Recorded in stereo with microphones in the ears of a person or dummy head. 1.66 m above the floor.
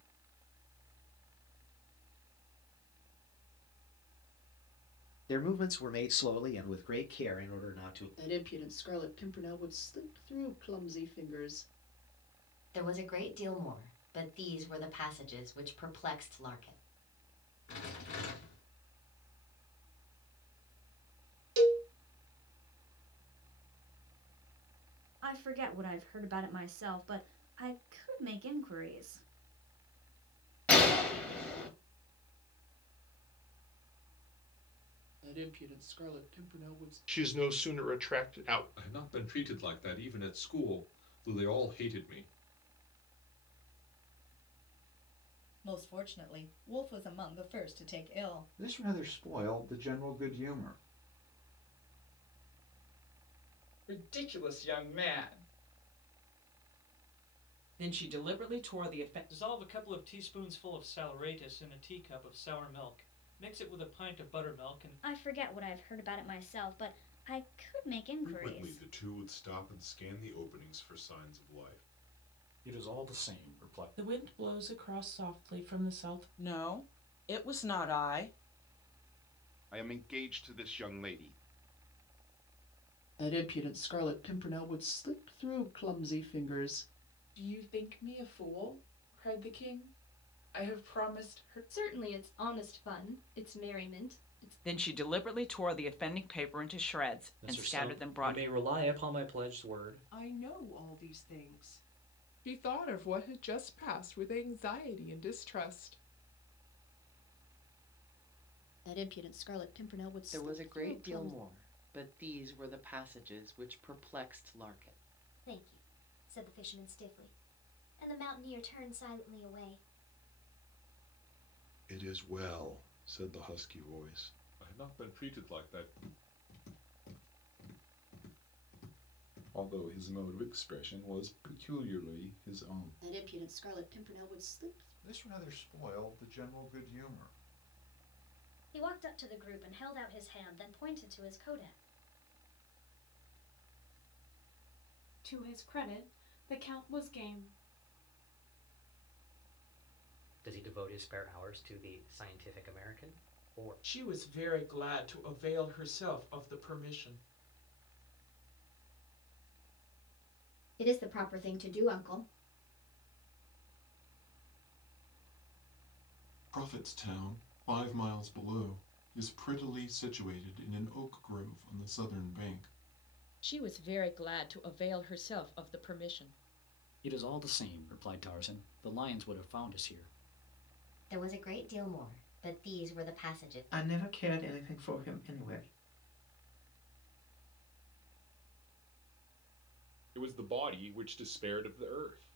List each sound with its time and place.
5.3 s a man speaking: 20° left (ahead or behind), 0.6 m; by 8.1 s 55° left (ahead or behind), 1.3 m
8.2 s a woman speaking: 60° left (ahead or behind), 1.6 m
12.7 s a woman speaking: 35° left (ahead or behind), 1.8 m
17.7 s a rattle: 40° left (ahead or behind), 2.5 m
21.6 s a cowbell: 70° right (ahead or behind), 1.0 m
25.2 s a woman speaking: 70° right (ahead or behind), 0.5 m
30.7 s a gunshot: 10° left (ahead or behind), 1.0 m
35.2 s a woman speaking: 45° right (ahead or behind), 0.8 m
37.1 s a man speaking: 5° right (ahead or behind), 0.8 m
38.8 s a man speaking: 55° left (ahead or behind), 1.5 m
45.6 s a woman speaking: 25° left (ahead or behind), 1.4 m
48.6 s a man speaking: 15° right (ahead or behind), 0.6 m
53.9 s a woman speaking: 65° left (ahead or behind), 1.9 m
57.8 s a woman speaking: 40° right (ahead or behind), 0.7 m
59.3 s a man speaking: 40° left (ahead or behind), 1.2 m
65.0 s a woman speaking: 35° left (ahead or behind), 0.8 m
68.2 s a man speaking: 80° left, 1.8 m
72.7 s a man speaking: 15° right (ahead or behind), 0.9 m
74.0 s a woman speaking: 55° right (ahead or behind), 1.0 m
76.4 s a woman speaking: 15° left (ahead or behind), 0.7 m
79.7 s a man speaking: 5° right (ahead or behind), 0.5 m
83.2 s a woman speaking: 30° left (ahead or behind), 0.9 m
87.4 s a woman speaking: 60° left (ahead or behind), 1.9 m
91.7 s a woman speaking: 70° left (ahead or behind), 0.9 m
94.7 s a woman speaking: centre (ahead or behind), 0.5 m
97.4 s a man speaking: 40° right (ahead or behind), 0.9 m
100.1 s a woman speaking: 75° left (ahead or behind), 2 m
102.5 s a woman speaking: 45° left (ahead or behind), 0.7 m
108.8 s a woman speaking: 65° left (ahead or behind), 0.5 m
110.3 s a woman speaking: 10° right (ahead or behind), 0.6 m
115.5 s a woman speaking: 60° left (ahead or behind), 1.2 m
121.9 s a man speaking: 10° right (ahead or behind), 0.7 m
124.6 s a man speaking: 15° left (ahead or behind), 0.6 m
126.0 s tapping: 45° left (ahead or behind), 1.5 m
129.5 s a man speaking: 10° left (ahead or behind), 1.1 m
133.0 s a woman speaking: 70° right (ahead or behind), 0.9 m
135.0 s a man speaking: 55° left (ahead or behind), 0.9 m
138.7 s a woman speaking: 65° left (ahead or behind), 1.1 m
145.2 s a woman speaking: 50° left (ahead or behind), 1.5 m
150.4 s a man speaking: 10° right (ahead or behind), 0.8 m
153.8 s a woman speaking: 80° left, 1.8 m
160.8 s a woman speaking: 65° left (ahead or behind), 1.0 m
166.5 s a man speaking: 85° left, 1.6 m
173.4 s a woman speaking: 25° left (ahead or behind), 0.5 m
177.0 s a man speaking: 70° left (ahead or behind), 0.7 m
181.1 s a woman speaking: 40° left (ahead or behind), 2 m
183.7 s a man speaking: 60° left (ahead or behind), 1.4 m
190.2 s a man speaking: 30° right (ahead or behind), 0.5 m